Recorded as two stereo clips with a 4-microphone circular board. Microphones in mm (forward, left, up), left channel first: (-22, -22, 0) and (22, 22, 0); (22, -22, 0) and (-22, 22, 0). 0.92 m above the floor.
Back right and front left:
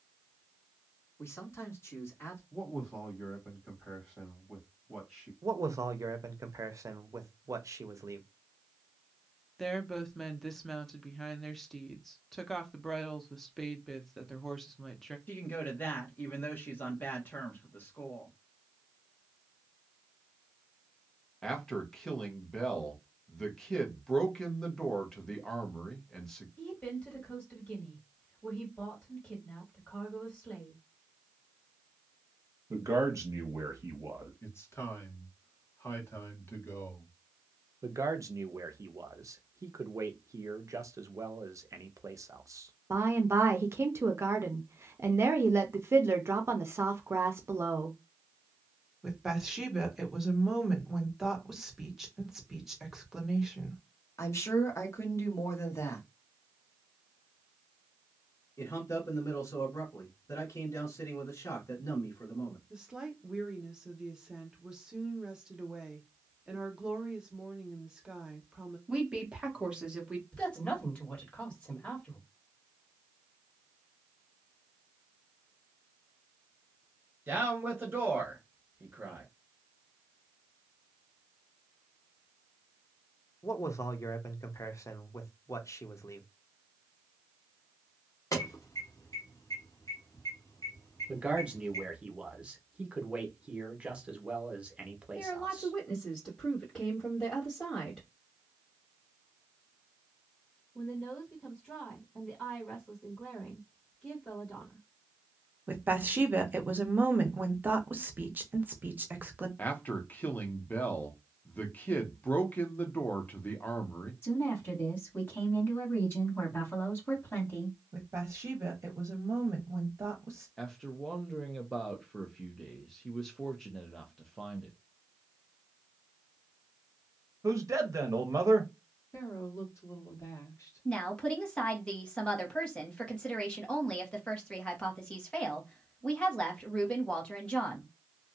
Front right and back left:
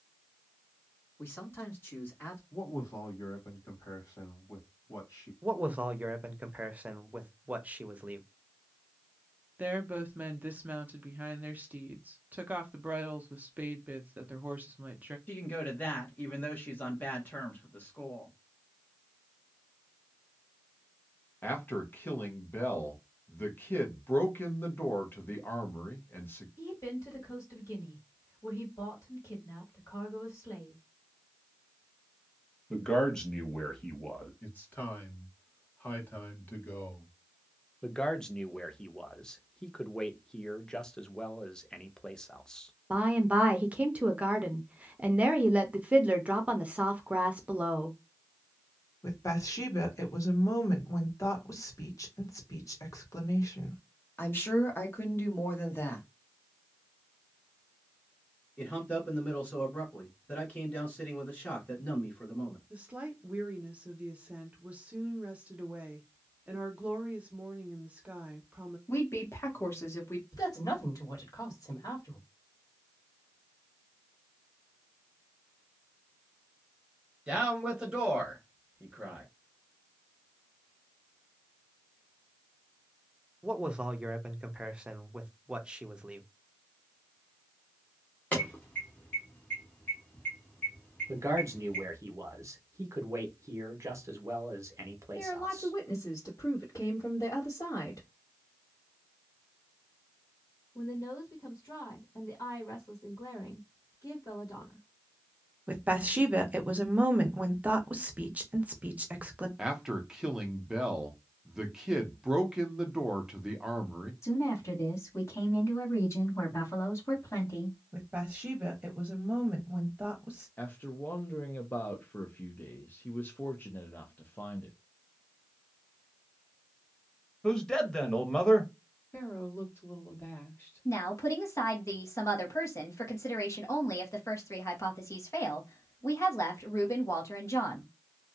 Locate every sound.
1.2 s a man speaking: 90° right, 1.8 m
2.5 s a man speaking: 45° right, 1.5 m
5.4 s a man speaking: 70° left, 0.5 m
9.6 s a woman speaking: 140° left, 0.6 m
15.3 s a woman speaking: 90° right, 1.1 m
21.4 s a man speaking: 55° right, 0.8 m
26.6 s a woman speaking: 65° right, 1.9 m
32.7 s a man speaking: 30° left, 1.0 m
34.4 s a man speaking: 95° right, 1.1 m
37.8 s a man speaking: 30° left, 0.6 m
42.9 s a woman speaking: 70° left, 0.5 m
49.0 s a woman speaking: 35° right, 1.2 m
54.2 s a woman speaking: 95° right, 1.1 m
58.6 s a man speaking: 105° right, 1.3 m
62.7 s a woman speaking: 105° left, 0.8 m
68.9 s a woman speaking: 25° right, 1.0 m
70.3 s a woman speaking: 60° right, 1.6 m
77.3 s a man speaking: 65° left, 0.9 m
83.4 s a man speaking: 150° right, 0.6 m
88.3 s an alarm: 110° right, 1.2 m
91.1 s a man speaking: 110° left, 0.9 m
95.2 s a woman speaking: 60° right, 1.8 m
100.8 s a woman speaking: 50° right, 1.4 m
105.7 s a woman speaking: 80° left, 0.6 m
109.6 s a man speaking: 155° right, 0.7 m
114.2 s a woman speaking: 85° right, 1.7 m
117.9 s a woman speaking: 70° left, 0.7 m
120.6 s a man speaking: 55° right, 0.6 m
127.4 s a man speaking: 30° left, 0.8 m
129.1 s a woman speaking: 95° right, 1.4 m
130.8 s a woman speaking: 65° right, 1.1 m